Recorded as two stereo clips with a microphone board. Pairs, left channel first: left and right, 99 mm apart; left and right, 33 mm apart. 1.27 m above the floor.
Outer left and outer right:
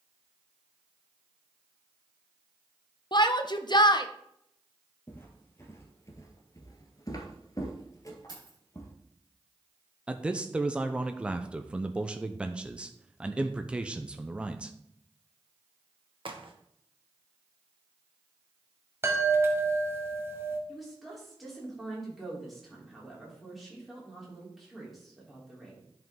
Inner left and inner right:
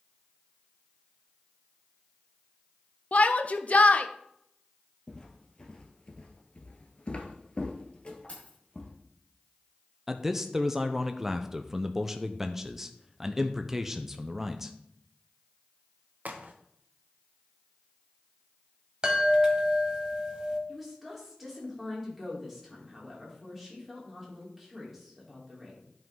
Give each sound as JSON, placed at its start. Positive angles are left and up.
{"t": 3.1, "sound": "a shout", "side_deg": 45, "distance_m": 0.8}
{"t": 5.1, "sound": "footsteps", "side_deg": 20, "distance_m": 2.0}
{"t": 8.3, "sound": "keys jangling", "side_deg": 40, "distance_m": 5.5}
{"t": 10.1, "sound": "a man speaking", "side_deg": -10, "distance_m": 0.6}
{"t": 16.2, "sound": "a crack", "side_deg": -60, "distance_m": 1.2}
{"t": 19.0, "sound": "a chime", "side_deg": -25, "distance_m": 1.5}
{"t": 20.7, "sound": "a woman speaking", "side_deg": 0, "distance_m": 3.5}